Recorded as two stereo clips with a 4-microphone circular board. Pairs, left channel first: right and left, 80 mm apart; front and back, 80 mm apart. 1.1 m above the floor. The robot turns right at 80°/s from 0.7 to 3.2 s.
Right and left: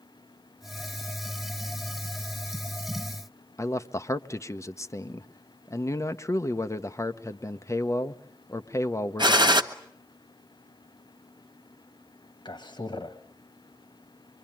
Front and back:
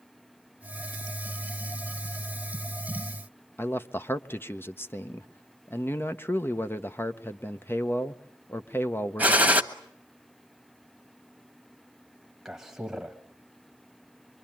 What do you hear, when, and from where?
3.6 s a man speaking: 55° right, 0.8 m
9.2 s a gunshot: 110° left, 1.4 m
12.4 s a man speaking: 95° right, 1.4 m